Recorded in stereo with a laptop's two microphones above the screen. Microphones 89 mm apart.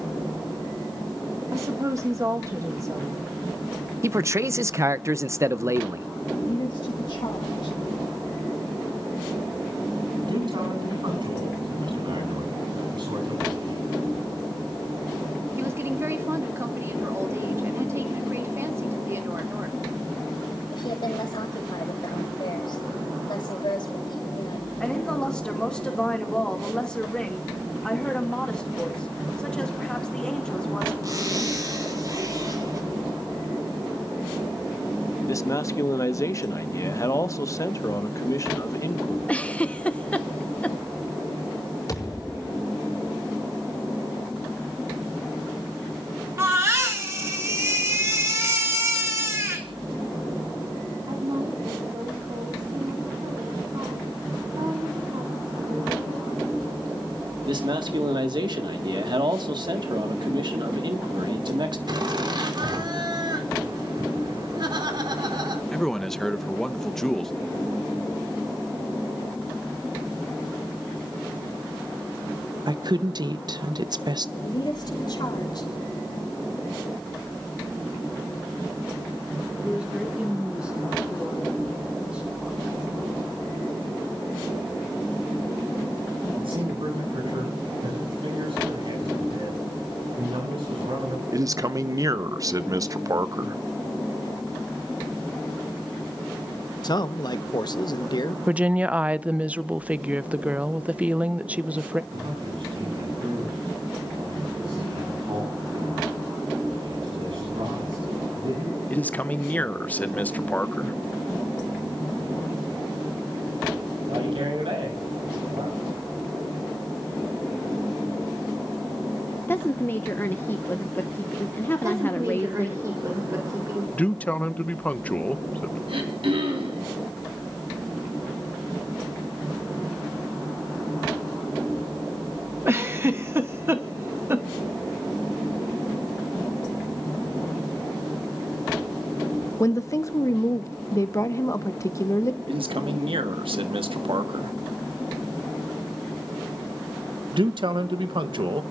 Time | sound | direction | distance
1.5 | a woman speaking | 35° right (ahead or behind) | 1.3 m
4.0 | a man speaking | 35° right (ahead or behind) | 0.6 m
6.3 | a woman speaking | 65° left (ahead or behind) | 2 m
10.2 | a man speaking | 60° right (ahead or behind) | 9.5 m
15.6 | a woman speaking | 30° right (ahead or behind) | 2.5 m
20.7 | a woman speaking | 60° left (ahead or behind) | 5 m
24.8 | a woman speaking | 10° left (ahead or behind) | 2.0 m
31.0 | a zipper | 45° right (ahead or behind) | 8.5 m
35.3 | a man speaking | 35° left (ahead or behind) | 1.2 m
39.3 | a giggle | 15° left (ahead or behind) | 0.9 m
41.9 | a thud | 40° left (ahead or behind) | 5 m
46.4 | a baby crying | 30° right (ahead or behind) | 2.5 m
51.1 | a woman speaking | 55° right (ahead or behind) | 3.5 m
57.5 | a man speaking | 60° right (ahead or behind) | 1.7 m
61.9 | laughter | 55° right (ahead or behind) | 3 m
65.7 | a man speaking | 5° left (ahead or behind) | 0.8 m
72.7 | a woman speaking | 55° right (ahead or behind) | 0.8 m
74.4 | a woman speaking | 55° left (ahead or behind) | 2.5 m
79.6 | a woman speaking | 10° right (ahead or behind) | 6.5 m
86.4 | a man speaking | 85° right | 9 m
91.3 | a man speaking | 40° right (ahead or behind) | 0.8 m
96.8 | a man speaking | 50° left (ahead or behind) | 1.0 m
98.5 | a woman speaking | 15° right (ahead or behind) | 0.6 m
102.1 | a man speaking | 75° right (ahead or behind) | 8.5 m
108.9 | a man speaking | 20° left (ahead or behind) | 0.5 m
114.1 | a man speaking | 75° right (ahead or behind) | 6.5 m
119.5 | a woman speaking | 25° left (ahead or behind) | 0.6 m
121.8 | a woman speaking | 35° right (ahead or behind) | 3.5 m
123.9 | a man speaking | 15° left (ahead or behind) | 0.7 m
125.9 | throat clearing | 85° right | 4 m
132.7 | a giggle | 25° right (ahead or behind) | 0.9 m
139.6 | a woman speaking | 35° left (ahead or behind) | 1.2 m
142.5 | a man speaking | 80° right | 1.4 m
147.3 | a man speaking | 65° right (ahead or behind) | 0.9 m